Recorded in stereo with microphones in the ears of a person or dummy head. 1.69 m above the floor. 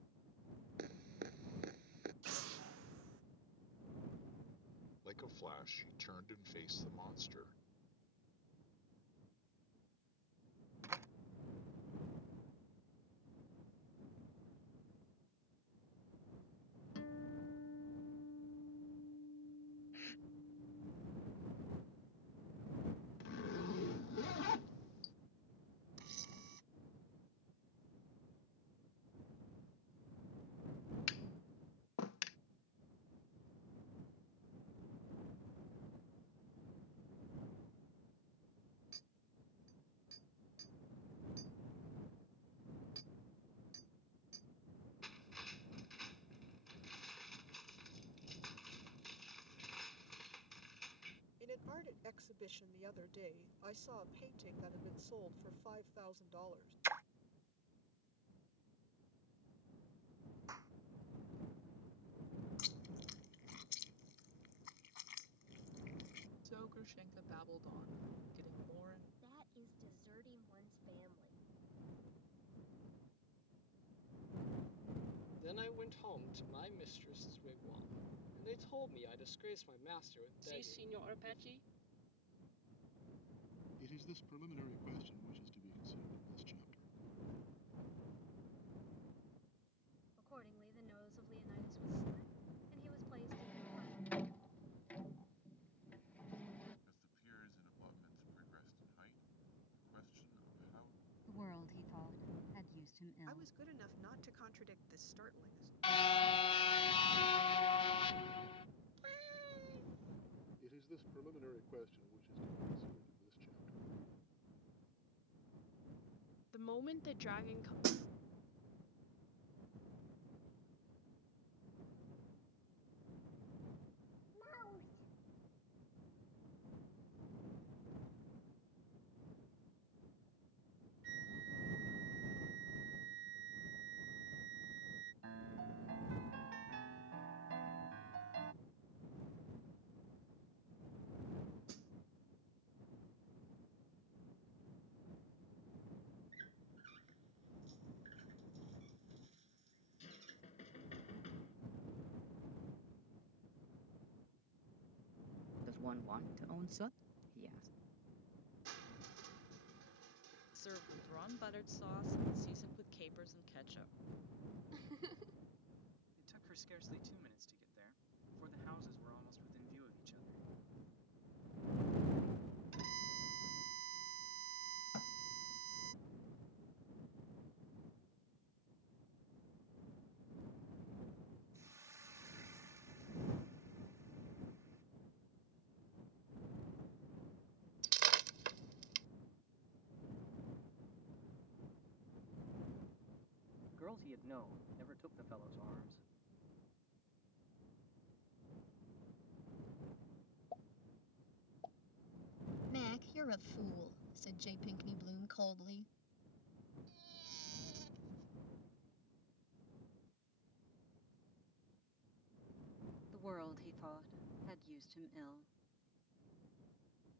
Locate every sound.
0.8 s dripping: 55° right (ahead or behind)
2.2 s an explosion: 70° right (ahead or behind)
5.0 s a man speaking: 20° left (ahead or behind)
10.8 s a door slam: 15° right (ahead or behind)
16.9 s a guitar: 75° left (ahead or behind)
19.9 s a gasp: 10° left (ahead or behind)
23.2 s a zipper: 55° left (ahead or behind)
26.0 s a camera shutter: 55° right (ahead or behind)
31.1 s tapping: 80° left
38.9 s a clink: 20° right (ahead or behind)
45.0 s cutlery clinking: centre (ahead or behind)
51.4 s a woman speaking: 30° right (ahead or behind)
56.8 s a splash: 10° right (ahead or behind)
60.5 s a gunshot: 15° right (ahead or behind)
62.6 s chewing: 60° left (ahead or behind)
66.5 s a woman speaking: 75° right (ahead or behind)
69.2 s a woman speaking: 25° right (ahead or behind)
75.4 s a man speaking: 35° left (ahead or behind)
80.4 s a man speaking: 50° right (ahead or behind)
83.8 s a man speaking: 35° left (ahead or behind)
90.2 s a woman speaking: centre (ahead or behind)
93.3 s a sliding door: 5° left (ahead or behind)
96.9 s a man speaking: 85° left
101.3 s a woman speaking: 15° left (ahead or behind)
103.3 s a woman speaking: 70° right (ahead or behind)
105.8 s a car horn: 25° left (ahead or behind)
109.0 s a cat meowing: 30° right (ahead or behind)
110.6 s a man speaking: centre (ahead or behind)
116.5 s a woman speaking: 55° left (ahead or behind)
117.8 s a snare drum: 65° right (ahead or behind)
124.3 s a child speaking: 15° left (ahead or behind)
131.0 s a flute: 65° right (ahead or behind)
135.2 s a piano: 75° right (ahead or behind)
141.7 s a snare drum: 80° right
146.3 s a squeak: 30° right (ahead or behind)
150.0 s knocking: 35° left (ahead or behind)
155.7 s a man speaking: 45° right (ahead or behind)
158.7 s crushing: 70° right (ahead or behind)
160.6 s a woman speaking: 55° left (ahead or behind)
164.7 s a giggle: 30° right (ahead or behind)
166.2 s a man speaking: 75° right (ahead or behind)
172.7 s a violin: 75° right (ahead or behind)
174.9 s a thud: 70° left (ahead or behind)
181.5 s a hiss: 15° right (ahead or behind)
187.8 s breaking glass: 55° right (ahead or behind)
193.7 s a man speaking: 10° right (ahead or behind)
200.5 s a pop: 25° left (ahead or behind)
202.7 s a woman speaking: 70° left (ahead or behind)
206.9 s a baby crying: 65° right (ahead or behind)
213.1 s a woman speaking: centre (ahead or behind)